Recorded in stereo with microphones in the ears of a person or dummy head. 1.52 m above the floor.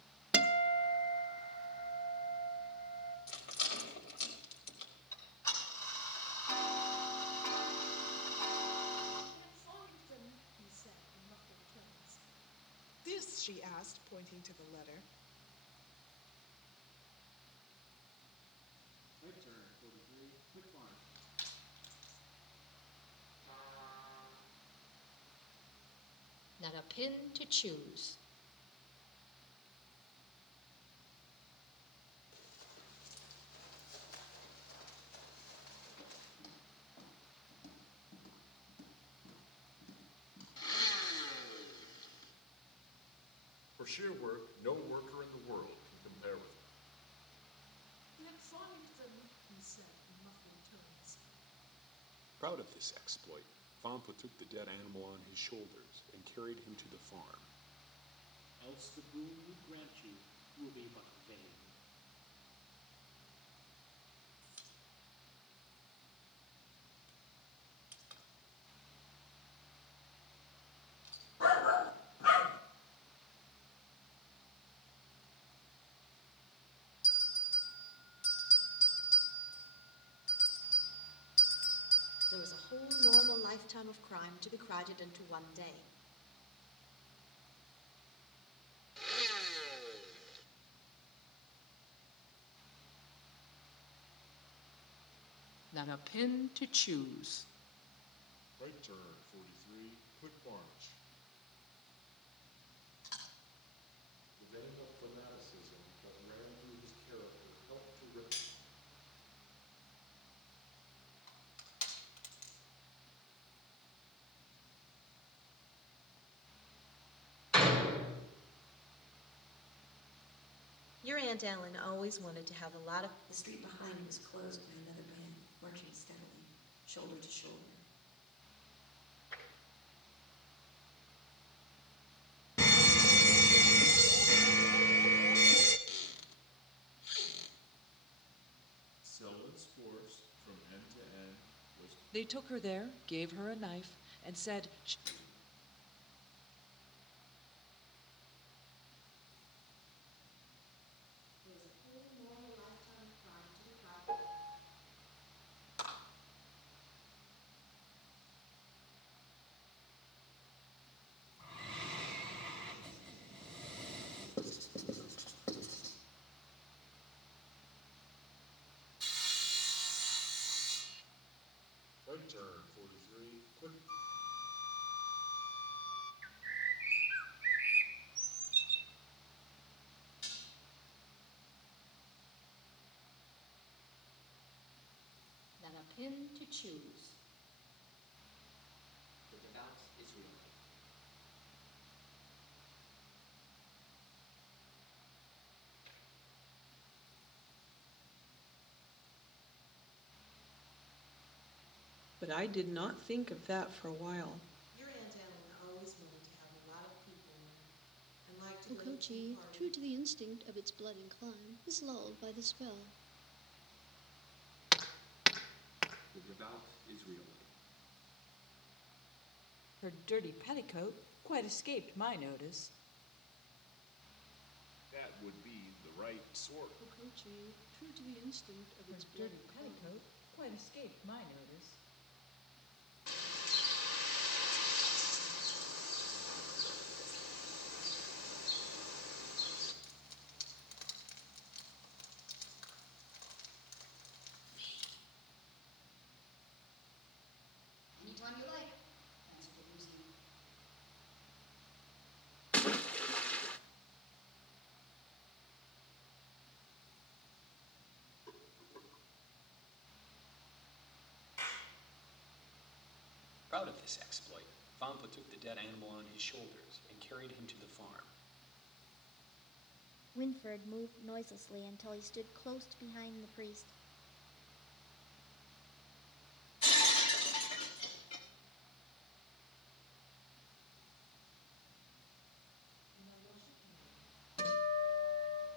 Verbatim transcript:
This, she asked, pointing to the letter. Enter, forty-three, quick mark. Not a pin to choose. For sheer work, no worker in the world can compare with her. Let's find them, he said in muffled tones. Proud of this exploit, Vampa took the dead animal on his shoulders and carried him to the farm. Else the boon we grant you will be but vain. There was a whole normal lifetime of crime to be crowded into one day. Not a pin to choose. Right turn, forty-three, quick march. The vein of fanaticism that ran through his character helped to rip it. Your Aunt Ellen always wanted to have a lot of... The street behind him was closed by another band, marching steadily, shoulder to shoulder. Selwyn's force, from end to end, was... They took her there, gave her a knife, and said... Right turn, forty-three, quick. Not a pin to choose. The devout Israelite. But I did not think of that for a while. Your Aunt Ellen always wanted to have a lot of people and liked to go Okochi, true to the instinct of its blood incline, is lulled by the spell. The devout Israelite. Her dirty petticoat quite escaped my notice. That would be the right sort. Okochi, true to the instinct of its blood dirty petticoat quite escaped my notice. Anytime you like, answered the Uzi. Proud of this exploit, Vampa took the dead animal on his shoulders and carried him to the farm. Winford moved noiselessly until he stood close behind the priest.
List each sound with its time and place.
0.3 s a guitar: 10° right (ahead or behind), 0.8 m
3.3 s a rattle: 60° left (ahead or behind), 2.5 m
5.1 s ticking: 15° left (ahead or behind), 5 m
9.3 s a woman speaking: 40° left (ahead or behind), 5.5 m
13.1 s a woman speaking: 45° left (ahead or behind), 0.9 m
19.2 s a man speaking: 30° left (ahead or behind), 3 m
21.1 s crushing: 10° left (ahead or behind), 8.5 m
23.4 s a trumpet: 30° left (ahead or behind), 7.5 m
26.6 s a woman speaking: 25° left (ahead or behind), 1.0 m
32.3 s running footsteps: 45° left (ahead or behind), 3.5 m; by 36.3 s 55° left (ahead or behind), 8 m
36.4 s footsteps: 20° left (ahead or behind), 5 m; by 40.5 s 65° left (ahead or behind), 8 m
40.6 s a blender: 20° left (ahead or behind), 2.5 m
43.8 s a man speaking: 75° left (ahead or behind), 1.8 m
48.2 s a woman speaking: 80° left, 4.5 m
52.4 s a man speaking: 20° right (ahead or behind), 0.6 m
58.6 s a man speaking: 35° left (ahead or behind), 5.5 m
64.4 s a pop: 10° right (ahead or behind), 2 m
71.4 s a shout: 60° left (ahead or behind), 0.6 m
77.0 s a bell: 75° left (ahead or behind), 4 m
82.3 s a woman speaking: 60° left (ahead or behind), 1.6 m
89.0 s a blender: centre (ahead or behind), 0.6 m
95.7 s a woman speaking: 65° left (ahead or behind), 0.7 m
98.6 s a man speaking: 30° left (ahead or behind), 1.3 m
103.0 s chewing: 55° left (ahead or behind), 1.7 m
104.4 s a man speaking: 80° left, 9 m
108.3 s cutlery clinking: 70° left (ahead or behind), 3 m
111.3 s crushing: 45° left (ahead or behind), 2.5 m
117.5 s a door slam: 5° left (ahead or behind), 5 m
121.0 s a woman speaking: 10° left (ahead or behind), 1.1 m
123.3 s a woman speaking: 85° left, 7 m
129.3 s tapping: 15° left (ahead or behind), 4.5 m
132.6 s a fire alarm: 15° left (ahead or behind), 0.7 m
135.9 s a squeak: 65° left (ahead or behind), 1.4 m
139.0 s a man speaking: 75° left (ahead or behind), 2.5 m
142.1 s a woman speaking: centre (ahead or behind), 0.6 m
145.1 s a microwave: 60° left (ahead or behind), 0.9 m
151.4 s a woman speaking: 85° left, 7.5 m
154.1 s a piano: 10° left (ahead or behind), 3 m
155.8 s a clap: 70° left (ahead or behind), 6 m
161.4 s breathing: 5° left (ahead or behind), 5.5 m
164.4 s writing: 15° left (ahead or behind), 1.5 m
169.0 s sawing: centre (ahead or behind), 1.3 m
172.1 s a man speaking: 20° left (ahead or behind), 6 m
173.9 s a flute: 15° left (ahead or behind), 0.8 m
176.2 s a bird: 10° right (ahead or behind), 0.9 m
180.2 s dishes clattering: 70° left (ahead or behind), 4.5 m
185.6 s a woman speaking: 25° left (ahead or behind), 2 m
189.3 s a man speaking: 70° left (ahead or behind), 8.5 m
195.8 s tapping: 30° left (ahead or behind), 6.5 m
202.2 s a woman speaking: 5° right (ahead or behind), 0.8 m
204.7 s a woman speaking: 80° left, 9 m
208.7 s a woman speaking: 40° right (ahead or behind), 0.6 m
214.7 s hammering: 5° right (ahead or behind), 0.9 m
216.1 s a man speaking: 10° right (ahead or behind), 4 m
219.8 s a woman speaking: 50° left (ahead or behind), 0.7 m
224.9 s a man speaking: 50° left (ahead or behind), 1.3 m
226.8 s a woman speaking: 5° right (ahead or behind), 1.0 m
228.9 s a woman speaking: 50° left (ahead or behind), 1.1 m
233.1 s a bird: 75° left (ahead or behind), 2 m
239.8 s frying: 55° left (ahead or behind), 3.5 m
244.4 s whispering: 65° left (ahead or behind), 3.5 m
248.0 s a woman speaking: 50° left (ahead or behind), 9 m
252.5 s a splash: 5° left (ahead or behind), 0.6 m
258.3 s a rattle: 15° left (ahead or behind), 3 m
261.4 s a clap: 20° left (ahead or behind), 5.5 m
263.5 s a man speaking: centre (ahead or behind), 1.7 m
270.1 s a woman speaking: 15° left (ahead or behind), 0.5 m
276.6 s breaking glass: 35° left (ahead or behind), 1.5 m
282.9 s a woman speaking: 55° left (ahead or behind), 8 m
284.4 s a guitar: 30° left (ahead or behind), 5.5 m